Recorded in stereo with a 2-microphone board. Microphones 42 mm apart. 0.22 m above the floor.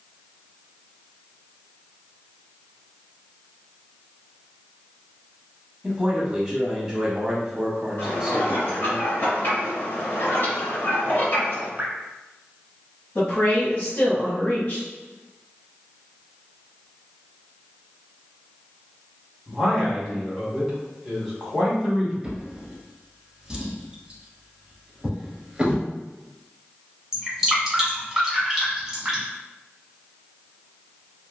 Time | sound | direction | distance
5.8 | a man speaking | 15° right (ahead or behind) | 1.1 m
8.0 | dishes clattering | 50° left (ahead or behind) | 1.9 m
11.8 | dripping | 40° right (ahead or behind) | 0.7 m
13.2 | a woman speaking | 35° left (ahead or behind) | 1.3 m
19.5 | a man speaking | 5° left (ahead or behind) | 1.9 m
22.2 | a drawer | 20° right (ahead or behind) | 1.3 m
27.1 | dripping | 5° right (ahead or behind) | 1.3 m